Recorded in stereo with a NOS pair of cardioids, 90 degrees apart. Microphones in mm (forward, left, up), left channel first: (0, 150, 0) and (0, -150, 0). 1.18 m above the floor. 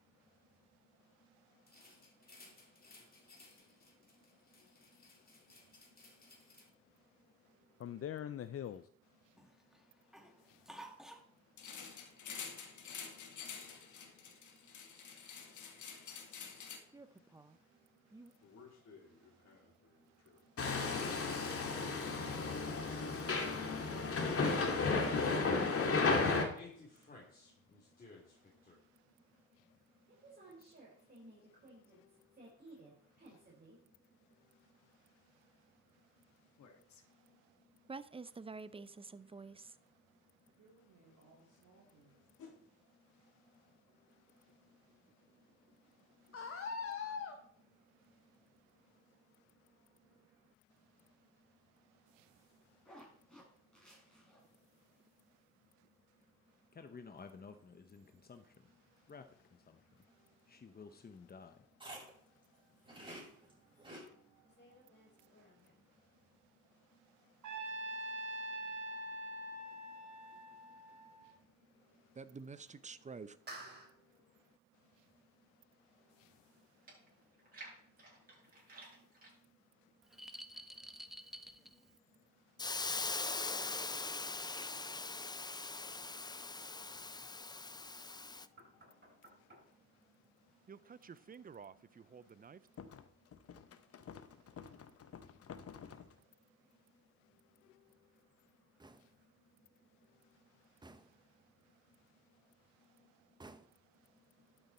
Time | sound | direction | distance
1.7 | a rattle | 30° left | 3 m
7.8 | a man speaking | 45° left | 0.6 m
9.4 | a cough | straight ahead | 2 m
11.6 | a rattle | 65° left | 2 m
16.9 | a woman speaking | 10° right | 0.7 m
18.4 | a man speaking | 55° left | 4 m
20.6 | hammering | 45° left | 2.5 m
26.6 | a man speaking | 25° left | 3.5 m
30.1 | a woman speaking | 30° right | 5 m
36.6 | a man speaking | 60° left | 2 m
37.9 | a woman speaking | 15° right | 0.6 m
40.6 | a woman speaking | 60° right | 3.5 m
42.4 | a whoosh | 70° left | 3.5 m
46.3 | a scream | 45° left | 1.6 m
52.9 | a zipper | straight ahead | 7 m
56.7 | a man speaking | 30° left | 1.0 m
61.8 | chewing | 15° right | 8 m
64.4 | a woman speaking | 35° left | 5.5 m
67.4 | a trumpet | 70° right | 4 m
72.2 | a man speaking | 25° right | 0.7 m
73.5 | a clap | 30° right | 4 m
76.9 | chewing | 30° right | 8 m
80.0 | a rattle | straight ahead | 0.9 m
82.6 | a hiss | 15° left | 0.5 m
88.6 | knocking | 35° right | 8.5 m
90.7 | a man speaking | 30° right | 0.6 m
92.8 | a rattle | 45° left | 0.9 m
98.8 | knocking | 15° right | 0.9 m